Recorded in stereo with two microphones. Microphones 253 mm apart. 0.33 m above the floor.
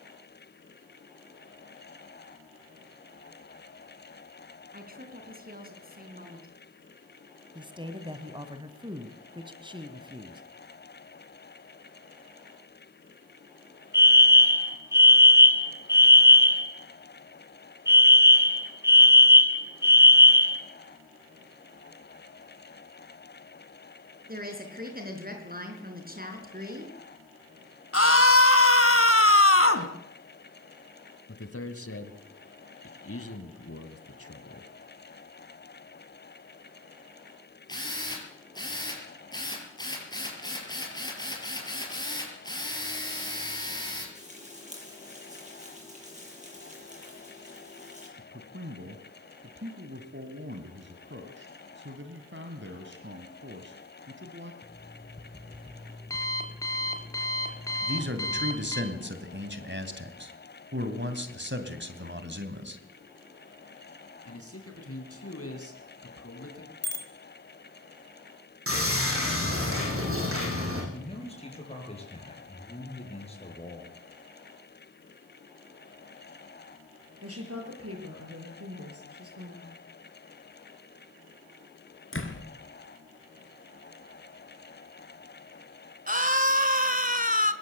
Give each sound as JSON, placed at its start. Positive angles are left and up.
{"t": 4.7, "sound": "a woman speaking", "side_deg": -35, "distance_m": 4.0}
{"t": 7.5, "sound": "a woman speaking", "side_deg": -20, "distance_m": 2.0}
{"t": 13.9, "sound": "a fire alarm", "side_deg": -10, "distance_m": 2.5}
{"t": 24.3, "sound": "a woman speaking", "side_deg": -35, "distance_m": 5.5}
{"t": 27.9, "sound": "a scream", "side_deg": 60, "distance_m": 3.0}
{"t": 31.3, "sound": "a man speaking", "side_deg": 65, "distance_m": 2.5}
{"t": 37.7, "sound": "a drill", "side_deg": 15, "distance_m": 6.0}
{"t": 44.1, "sound": "frying", "side_deg": -30, "distance_m": 9.5}
{"t": 48.2, "sound": "a man speaking", "side_deg": -50, "distance_m": 2.0}
{"t": 54.6, "sound": "an alarm clock", "side_deg": 15, "distance_m": 3.5}
{"t": 57.8, "sound": "a man speaking", "side_deg": -50, "distance_m": 2.5}
{"t": 64.2, "sound": "a man speaking", "side_deg": 70, "distance_m": 4.0}
{"t": 66.8, "sound": "a bicycle bell", "side_deg": 75, "distance_m": 4.0}
{"t": 68.7, "sound": "sawing", "side_deg": -60, "distance_m": 8.5}
{"t": 70.9, "sound": "a man speaking", "side_deg": 25, "distance_m": 7.0}
{"t": 77.2, "sound": "a woman speaking", "side_deg": -65, "distance_m": 7.0}
{"t": 82.1, "sound": "a door slam", "side_deg": 55, "distance_m": 4.5}
{"t": 86.1, "sound": "a scream", "side_deg": -35, "distance_m": 1.8}